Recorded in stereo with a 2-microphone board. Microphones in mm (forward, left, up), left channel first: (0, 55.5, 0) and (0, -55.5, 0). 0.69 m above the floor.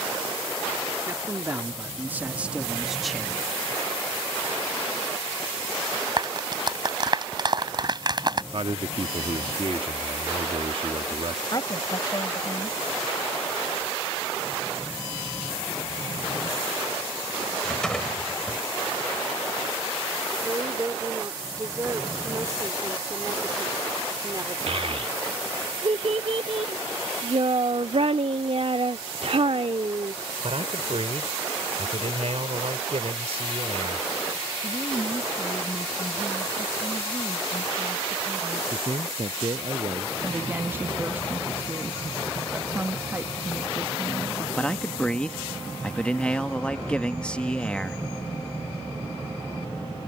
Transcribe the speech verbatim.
Captain Boundbutton sat still in his chair. How did the people who engaged in her know those who were arrested? I think that's all the time. They do not deserve mercy and celebrity. You're running out of time. But I could breathe. I could inhale the life-giving C O. The things that did away. And again she burst into tears, her tongue tight to make her hand. But I could breathe. I could inhale the life-giving sea air.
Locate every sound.
1.1 s a man speaking: 25° right (ahead or behind); by 3.4 s 10° left (ahead or behind)
6.2 s a clap: 40° right (ahead or behind)
8.5 s a man speaking: 55° right (ahead or behind)
11.5 s a woman speaking: 40° left (ahead or behind)
17.6 s a rattle: 5° left (ahead or behind)
20.4 s a woman speaking: 30° right (ahead or behind)
24.7 s a child speaking: 60° right (ahead or behind)
30.4 s a man speaking: 70° right (ahead or behind)
34.6 s a woman speaking: 30° left (ahead or behind)
38.7 s a man speaking: 55° right (ahead or behind)
40.2 s a woman speaking: 20° right (ahead or behind)
44.6 s a man speaking: 10° left (ahead or behind)